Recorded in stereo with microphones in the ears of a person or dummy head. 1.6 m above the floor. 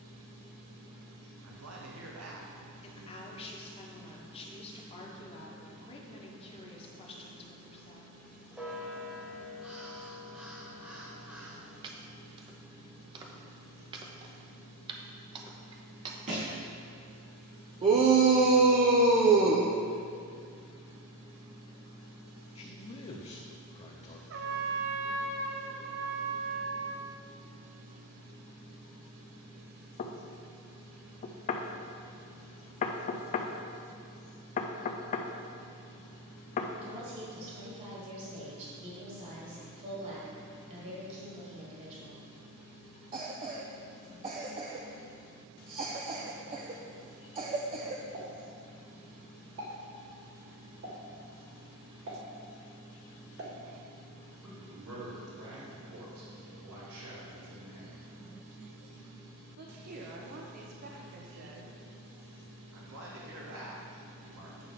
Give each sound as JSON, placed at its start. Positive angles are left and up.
{"t": 1.4, "sound": "a man speaking", "side_deg": -75, "distance_m": 0.9}
{"t": 2.8, "sound": "a woman speaking", "side_deg": 30, "distance_m": 1.2}
{"t": 8.5, "sound": "a bell", "side_deg": -5, "distance_m": 0.8}
{"t": 11.8, "sound": "chopping", "side_deg": -25, "distance_m": 0.9}
{"t": 16.3, "sound": "a thud", "side_deg": -30, "distance_m": 1.8}
{"t": 17.8, "sound": "a shout", "side_deg": -30, "distance_m": 0.7}
{"t": 22.6, "sound": "a man speaking", "side_deg": 30, "distance_m": 0.5}
{"t": 24.3, "sound": "a trumpet", "side_deg": -65, "distance_m": 0.8}
{"t": 30.0, "sound": "knocking", "side_deg": 40, "distance_m": 0.5}
{"t": 36.8, "sound": "a woman speaking", "side_deg": -50, "distance_m": 2.5}
{"t": 43.1, "sound": "a cough", "side_deg": -30, "distance_m": 0.6}
{"t": 48.1, "sound": "a pop", "side_deg": -70, "distance_m": 2.0}
{"t": 54.4, "sound": "a man speaking", "side_deg": -85, "distance_m": 2.5}
{"t": 59.6, "sound": "a woman speaking", "side_deg": -55, "distance_m": 0.9}
{"t": 62.7, "sound": "a man speaking", "side_deg": -70, "distance_m": 1.9}